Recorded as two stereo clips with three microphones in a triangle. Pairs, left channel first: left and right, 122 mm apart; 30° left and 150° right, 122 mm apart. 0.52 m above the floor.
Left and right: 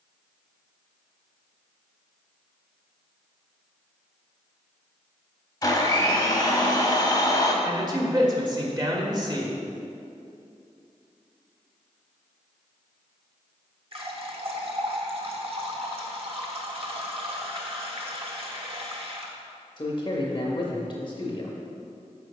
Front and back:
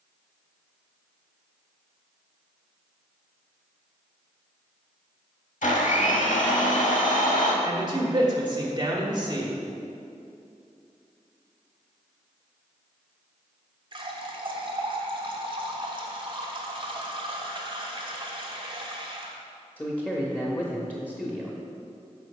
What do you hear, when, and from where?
5.6 s a blender: 30° left, 0.8 m
7.7 s a man speaking: 120° right, 1.2 m
13.9 s a running tap: 115° right, 1.0 m
19.8 s a man speaking: 95° left, 0.7 m